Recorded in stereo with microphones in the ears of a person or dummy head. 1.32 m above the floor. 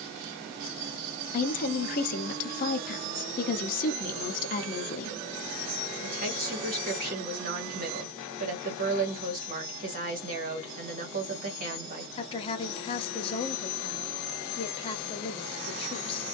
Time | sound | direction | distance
1.3 | a woman speaking | 45° left (ahead or behind) | 0.6 m
6.0 | a woman speaking | 50° right (ahead or behind) | 1.0 m
12.2 | a woman speaking | 35° left (ahead or behind) | 0.6 m